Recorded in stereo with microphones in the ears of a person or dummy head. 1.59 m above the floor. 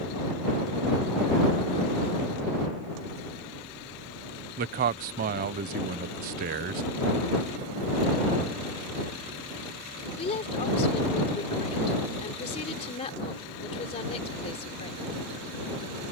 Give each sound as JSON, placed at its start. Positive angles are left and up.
{"t": 4.6, "sound": "a man speaking", "side_deg": -35}
{"t": 10.2, "sound": "a woman speaking", "side_deg": 35}